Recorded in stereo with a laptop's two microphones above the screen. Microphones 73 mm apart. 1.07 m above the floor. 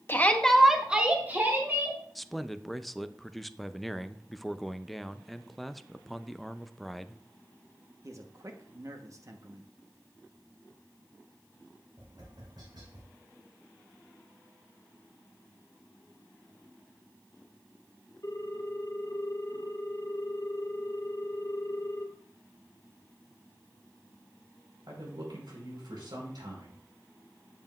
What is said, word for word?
ten dollars? Are you kidding me? Splendid bracelet produced by veneering before going down and clasped upon the arm of bride. He has a quick, nervous temperament. I've been looking for you for some time.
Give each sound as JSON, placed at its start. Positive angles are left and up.
{"t": 0.1, "sound": "a shout", "side_deg": 30, "distance_m": 1.1}
{"t": 2.1, "sound": "a man speaking", "side_deg": 0, "distance_m": 0.5}
{"t": 8.0, "sound": "a man speaking", "side_deg": -45, "distance_m": 1.0}
{"t": 12.0, "sound": "tapping", "side_deg": -75, "distance_m": 4.0}
{"t": 18.2, "sound": "a ringtone", "side_deg": 50, "distance_m": 1.6}
{"t": 24.9, "sound": "a man speaking", "side_deg": -75, "distance_m": 4.5}